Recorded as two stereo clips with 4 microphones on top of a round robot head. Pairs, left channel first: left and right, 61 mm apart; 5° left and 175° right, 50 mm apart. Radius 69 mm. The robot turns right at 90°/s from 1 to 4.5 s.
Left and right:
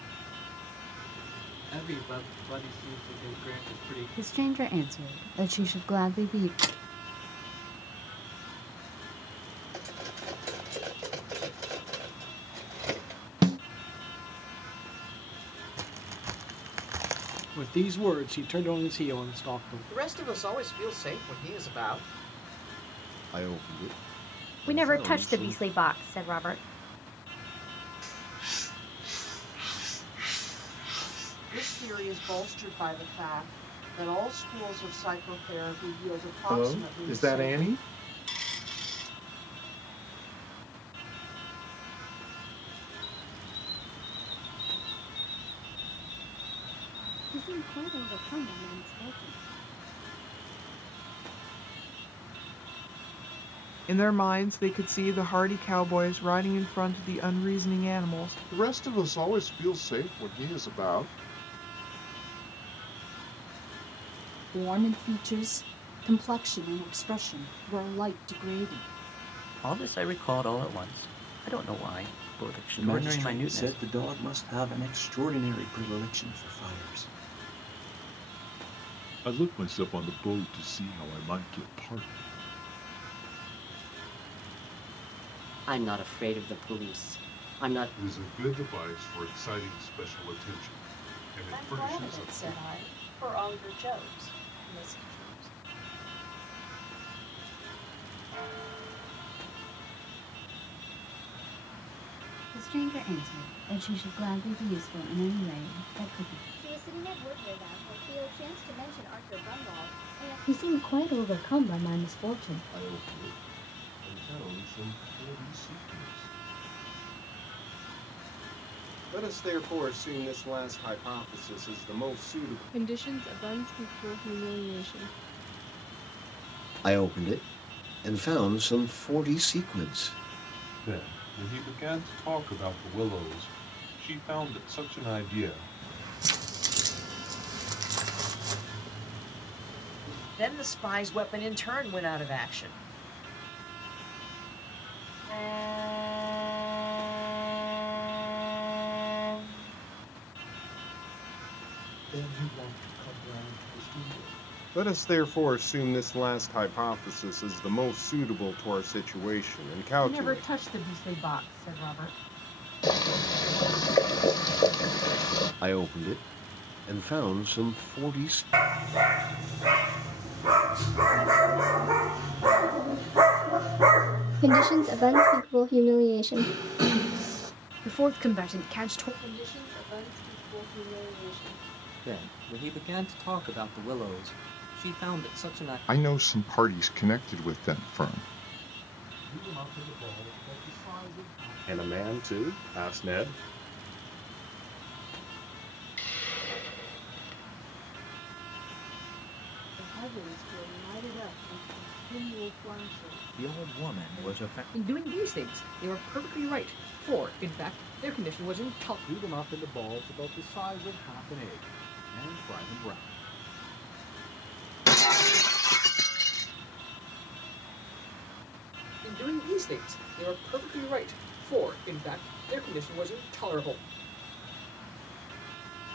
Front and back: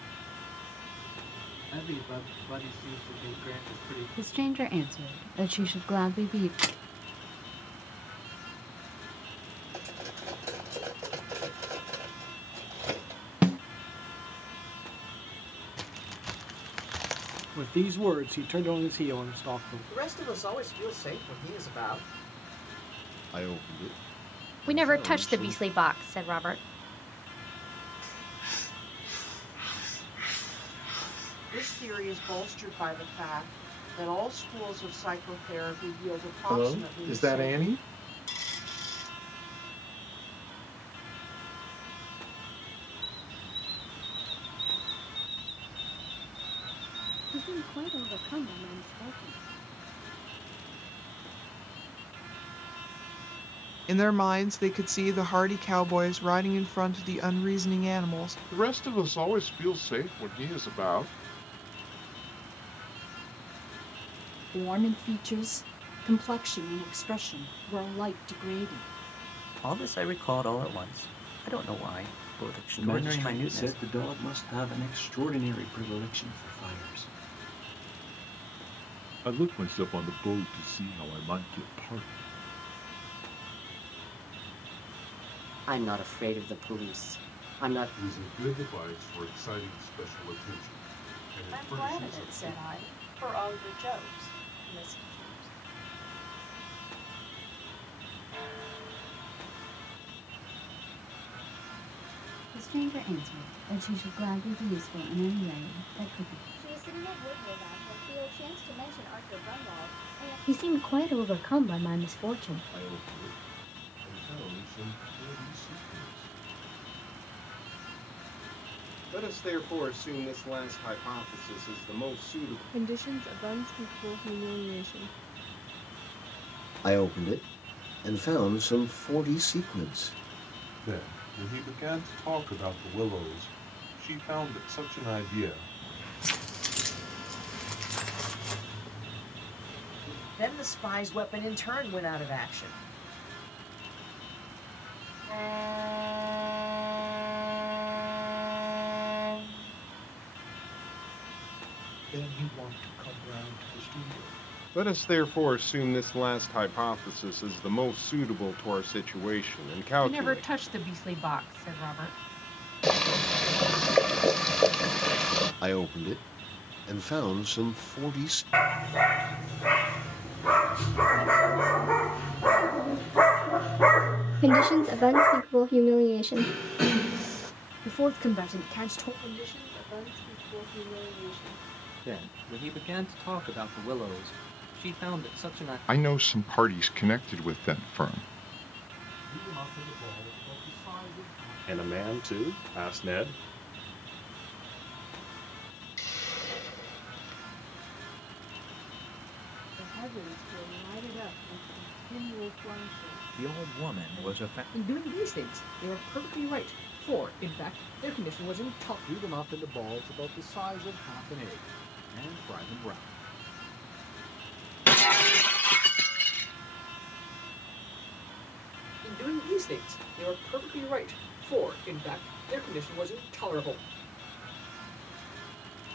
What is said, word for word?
Evie, but Buddy seems to think Grant is pretty... The stranger answered that she should gladly be... With these words, he turned on his heel and stalked home. The rest of us always feel safe when he is about. I opened it. We never touched the beastly box, said Robert. This theory is bolstered by the fact that all schools of psychotherapy yield approximately... Hello? Is that Annie? He seemed quite overcome by my misfortune. In their minds, they could see the hardy cowboys riding in front of the unreasoning animals. The rest of us always feel safe when he is about. Form and features, complexion and expression were alike degraded. All this I recalled all at once. I don't know why. Both extraordinary the minuteness. Said the dog must have an extraordinary predilection for fires. I looked myself on the boat to see how I might get part from him. I'm not afraid of the police. I'm not... It is a good device for exciting special attention. And it I'm furnishes glad of it, a... said I, for all your jokes, Missus Jukes. The stranger answered that she should gladly be useful in any way that could be. She was sitting at work near them when Theo chanced to mention Arthur Brunwald, and... He seemed quite overcome by my misfortune. I opened it and found some forty secrets. Let us therefore assume this last hypothesis is the most suitable. Conditions of unspeakable humiliation. I opened it and found some forty sequins. Then, when he began to talk about the willows, she found that such an idea... Then the spy's weapon in turn went out of action. Then he wanted to come round to the studio. Let us therefore assume this last hypothesis is the most suitable to our situation and calculate... I never touched the beastly box, said Robert. I opened it and found some forty... Conditions of unspeakable humiliation. The fourth combatant catched hold... Conditions of unspeakable humiliation. Then, when he began to talk about the willows, she found that such an... I know some parties connected with that firm. Threw them up into balls about the size of half... And a man, too? Asked Ned. The heavens were lighted up with continual flashes. The old woman and was a fa- In doing these things, they were perfectly right, for, in fact, their condition was intolerable. Do them up into balls about the size of half an egg, and fry them brown. In doing these things, they were perfectly right, for, in fact, their condition was intolerable.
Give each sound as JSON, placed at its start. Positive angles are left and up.
{"t": 1.7, "sound": "a man speaking", "azimuth_deg": -15, "distance_m": 3.0}
{"t": 4.2, "sound": "a woman speaking", "azimuth_deg": -145, "distance_m": 0.8}
{"t": 6.6, "sound": "a camera shutter", "azimuth_deg": -100, "distance_m": 1.7}
{"t": 9.7, "sound": "cutlery clinking", "azimuth_deg": -135, "distance_m": 3.0}
{"t": 13.4, "sound": "a snare drum", "azimuth_deg": -105, "distance_m": 0.6}
{"t": 15.8, "sound": "a crack", "azimuth_deg": -80, "distance_m": 0.6}
{"t": 17.6, "sound": "a man speaking", "azimuth_deg": 160, "distance_m": 0.9}
{"t": 19.9, "sound": "a man speaking", "azimuth_deg": -15, "distance_m": 1.9}
{"t": 23.3, "sound": "a man speaking", "azimuth_deg": -75, "distance_m": 0.7}
{"t": 24.7, "sound": "a woman speaking", "azimuth_deg": 110, "distance_m": 0.8}
{"t": 28.0, "sound": "a bird", "azimuth_deg": -10, "distance_m": 0.7}
{"t": 31.5, "sound": "a woman speaking", "azimuth_deg": -95, "distance_m": 3.0}
{"t": 36.5, "sound": "a man speaking", "azimuth_deg": -145, "distance_m": 1.1}
{"t": 38.3, "sound": "a dropped coin", "azimuth_deg": 10, "distance_m": 1.4}
{"t": 43.0, "sound": "a squeak", "azimuth_deg": 90, "distance_m": 1.4}
{"t": 47.3, "sound": "a woman speaking", "azimuth_deg": 130, "distance_m": 0.9}
{"t": 53.9, "sound": "a woman speaking", "azimuth_deg": 100, "distance_m": 0.5}
{"t": 58.5, "sound": "a man speaking", "azimuth_deg": 65, "distance_m": 0.8}
{"t": 64.5, "sound": "a woman speaking", "azimuth_deg": -90, "distance_m": 1.3}
{"t": 69.6, "sound": "a man speaking", "azimuth_deg": 35, "distance_m": 0.7}
{"t": 72.8, "sound": "a man speaking", "azimuth_deg": -60, "distance_m": 1.9}
{"t": 79.2, "sound": "a man speaking", "azimuth_deg": 175, "distance_m": 0.7}
{"t": 85.7, "sound": "a woman speaking", "azimuth_deg": -160, "distance_m": 1.1}
{"t": 88.0, "sound": "a man speaking", "azimuth_deg": 0, "distance_m": 1.9}
{"t": 91.5, "sound": "a woman speaking", "azimuth_deg": -105, "distance_m": 3.5}
{"t": 98.3, "sound": "a bell", "azimuth_deg": -105, "distance_m": 3.5}
{"t": 102.5, "sound": "a woman speaking", "azimuth_deg": -175, "distance_m": 1.7}
{"t": 106.6, "sound": "a woman speaking", "azimuth_deg": -150, "distance_m": 2.0}
{"t": 110.5, "sound": "a woman speaking", "azimuth_deg": 90, "distance_m": 1.3}
{"t": 112.7, "sound": "a man speaking", "azimuth_deg": -90, "distance_m": 2.5}
{"t": 119.1, "sound": "a man speaking", "azimuth_deg": -65, "distance_m": 2.0}
{"t": 122.7, "sound": "a woman speaking", "azimuth_deg": 180, "distance_m": 0.7}
{"t": 126.8, "sound": "a man speaking", "azimuth_deg": -5, "distance_m": 1.2}
{"t": 130.8, "sound": "a man speaking", "azimuth_deg": -155, "distance_m": 2.5}
{"t": 135.8, "sound": "keys jangling", "azimuth_deg": -75, "distance_m": 0.7}
{"t": 140.4, "sound": "a woman speaking", "azimuth_deg": 10, "distance_m": 1.8}
{"t": 145.3, "sound": "a violin", "azimuth_deg": 155, "distance_m": 1.2}
{"t": 152.1, "sound": "a man speaking", "azimuth_deg": 80, "distance_m": 1.5}
{"t": 154.8, "sound": "a man speaking", "azimuth_deg": 60, "distance_m": 0.6}
{"t": 160.0, "sound": "a woman speaking", "azimuth_deg": 95, "distance_m": 1.4}
{"t": 162.8, "sound": "boiling", "azimuth_deg": 80, "distance_m": 1.4}
{"t": 165.6, "sound": "a man speaking", "azimuth_deg": -95, "distance_m": 0.7}
{"t": 168.5, "sound": "a dog barking", "azimuth_deg": -70, "distance_m": 1.0}
{"t": 174.4, "sound": "a woman speaking", "azimuth_deg": -105, "distance_m": 1.3}
{"t": 176.3, "sound": "throat clearing", "azimuth_deg": -80, "distance_m": 2.5}
{"t": 177.8, "sound": "a woman speaking", "azimuth_deg": -10, "distance_m": 1.5}
{"t": 179.2, "sound": "a woman speaking", "azimuth_deg": -100, "distance_m": 3.0}
{"t": 182.1, "sound": "a man speaking", "azimuth_deg": -115, "distance_m": 1.0}
{"t": 185.9, "sound": "a man speaking", "azimuth_deg": 65, "distance_m": 0.6}
{"t": 189.3, "sound": "a man speaking", "azimuth_deg": -100, "distance_m": 3.5}
{"t": 191.7, "sound": "a man speaking", "azimuth_deg": -105, "distance_m": 1.0}
{"t": 196.0, "sound": "a hiss", "azimuth_deg": 25, "distance_m": 0.8}
{"t": 199.8, "sound": "a woman speaking", "azimuth_deg": -125, "distance_m": 2.0}
{"t": 203.3, "sound": "a man speaking", "azimuth_deg": 140, "distance_m": 0.7}
{"t": 204.7, "sound": "a man speaking", "azimuth_deg": -25, "distance_m": 1.0}
{"t": 209.1, "sound": "a man speaking", "azimuth_deg": 80, "distance_m": 0.8}
{"t": 214.9, "sound": "breaking glass", "azimuth_deg": 55, "distance_m": 0.7}
{"t": 219.0, "sound": "a man speaking", "azimuth_deg": -100, "distance_m": 3.0}